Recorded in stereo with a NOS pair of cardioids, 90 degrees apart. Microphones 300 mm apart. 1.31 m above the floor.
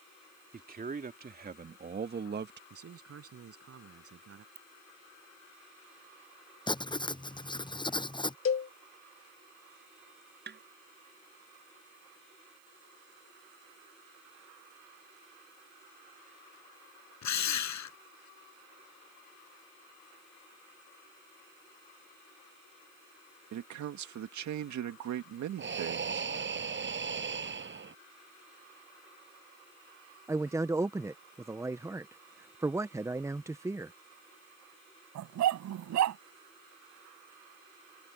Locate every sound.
0.5 s a man speaking: 30° right; by 2.6 s 35° right
2.7 s a man speaking: 50° right
4.5 s a ringtone: 60° right
6.7 s writing: 15° left
8.4 s a cowbell: 45° left
10.5 s a snare drum: 35° right
17.2 s a drill: 65° left
23.5 s a man speaking: 70° right
25.6 s breathing: 40° right
30.3 s a man speaking: 10° right
35.1 s a dog barking: 70° right